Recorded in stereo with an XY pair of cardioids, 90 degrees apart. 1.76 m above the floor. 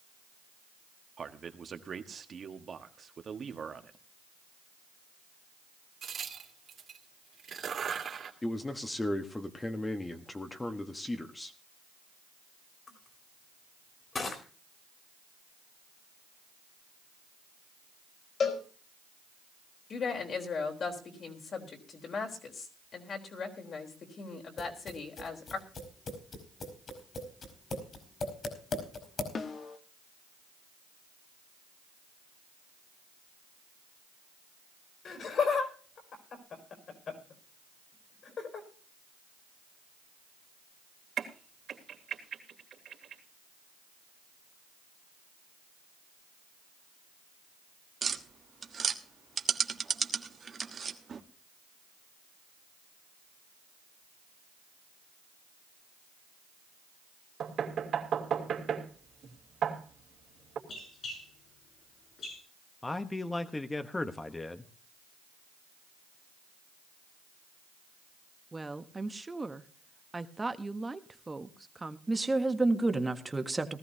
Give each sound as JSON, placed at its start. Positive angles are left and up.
{"t": 1.2, "sound": "a man speaking", "azimuth_deg": -50, "distance_m": 1.5}
{"t": 6.0, "sound": "a crack", "azimuth_deg": -50, "distance_m": 2.5}
{"t": 8.4, "sound": "a man speaking", "azimuth_deg": 20, "distance_m": 1.2}
{"t": 12.9, "sound": "crushing", "azimuth_deg": 45, "distance_m": 3.5}
{"t": 18.4, "sound": "a cowbell", "azimuth_deg": 55, "distance_m": 4.5}
{"t": 19.9, "sound": "a woman speaking", "azimuth_deg": 60, "distance_m": 3.5}
{"t": 24.6, "sound": "tapping", "azimuth_deg": 55, "distance_m": 4.5}
{"t": 29.4, "sound": "a snare drum", "azimuth_deg": 55, "distance_m": 1.4}
{"t": 35.0, "sound": "laughter", "azimuth_deg": 60, "distance_m": 5.0}
{"t": 41.2, "sound": "a crack", "azimuth_deg": -65, "distance_m": 3.0}
{"t": 48.0, "sound": "tapping", "azimuth_deg": -45, "distance_m": 1.3}
{"t": 57.4, "sound": "knocking", "azimuth_deg": -65, "distance_m": 3.0}
{"t": 60.7, "sound": "a squeak", "azimuth_deg": 60, "distance_m": 6.5}
{"t": 62.8, "sound": "a man speaking", "azimuth_deg": 20, "distance_m": 1.0}
{"t": 68.5, "sound": "a woman speaking", "azimuth_deg": -20, "distance_m": 1.0}
{"t": 72.1, "sound": "a woman speaking", "azimuth_deg": -15, "distance_m": 1.7}